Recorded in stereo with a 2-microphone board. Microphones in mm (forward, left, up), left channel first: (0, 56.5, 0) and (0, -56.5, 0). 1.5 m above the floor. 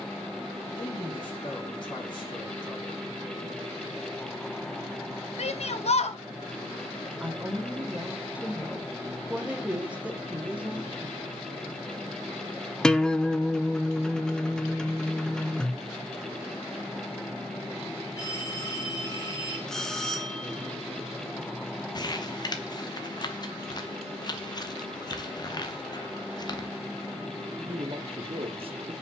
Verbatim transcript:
Leaving this stone and try to stay in trouble. Leave me alone! I only want to know what it is that you want. The electric bridge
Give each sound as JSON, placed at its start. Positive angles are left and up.
{"t": 0.8, "sound": "a man speaking", "side_deg": 45, "distance_m": 2.5}
{"t": 5.4, "sound": "a shout", "side_deg": 70, "distance_m": 0.5}
{"t": 7.2, "sound": "a woman speaking", "side_deg": -10, "distance_m": 1.0}
{"t": 12.8, "sound": "a guitar", "side_deg": 5, "distance_m": 0.5}
{"t": 18.2, "sound": "a phone ringing", "side_deg": 35, "distance_m": 1.5}
{"t": 19.7, "sound": "a bell", "side_deg": 5, "distance_m": 0.9}
{"t": 21.9, "sound": "crumpling", "side_deg": 40, "distance_m": 0.8}
{"t": 27.7, "sound": "a man speaking", "side_deg": -55, "distance_m": 0.7}